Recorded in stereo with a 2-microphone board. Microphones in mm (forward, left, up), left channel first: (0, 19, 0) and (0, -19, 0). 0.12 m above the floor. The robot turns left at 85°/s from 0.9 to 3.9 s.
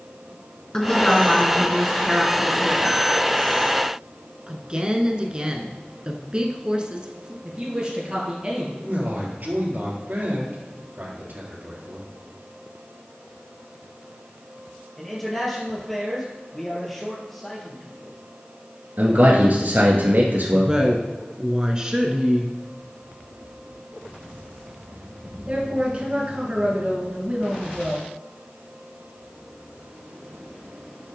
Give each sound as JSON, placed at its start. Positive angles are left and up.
{"t": 0.7, "sound": "a woman speaking", "side_deg": 20, "distance_m": 1.6}
{"t": 4.5, "sound": "a woman speaking", "side_deg": -25, "distance_m": 1.1}
{"t": 7.4, "sound": "a woman speaking", "side_deg": -25, "distance_m": 2.5}
{"t": 8.8, "sound": "a man speaking", "side_deg": -45, "distance_m": 2.5}
{"t": 15.0, "sound": "a man speaking", "side_deg": 5, "distance_m": 2.5}
{"t": 19.0, "sound": "a man speaking", "side_deg": -50, "distance_m": 1.6}
{"t": 20.5, "sound": "a woman speaking", "side_deg": -20, "distance_m": 1.2}
{"t": 25.5, "sound": "a man speaking", "side_deg": -30, "distance_m": 2.5}